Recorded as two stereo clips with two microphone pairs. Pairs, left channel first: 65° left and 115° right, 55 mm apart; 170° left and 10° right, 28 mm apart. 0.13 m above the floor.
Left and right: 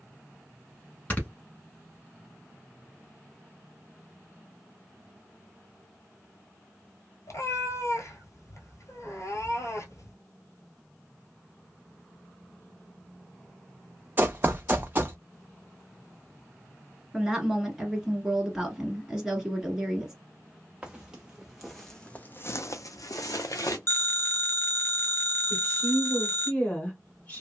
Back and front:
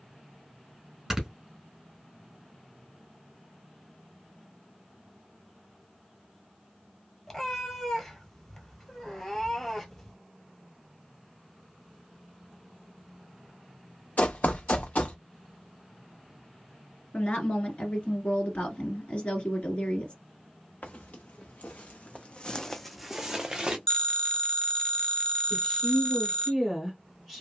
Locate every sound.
1.1 s snoring: 45° left, 1.1 m
7.3 s a cat meowing: 95° left, 1.0 m
14.2 s running footsteps: 170° right, 0.6 m
17.1 s a woman speaking: 170° left, 1.6 m
20.8 s footsteps: 175° left, 1.2 m; by 23.8 s 50° left, 0.9 m
23.9 s a phone ringing: 110° left, 1.1 m
25.5 s a woman speaking: 80° left, 1.5 m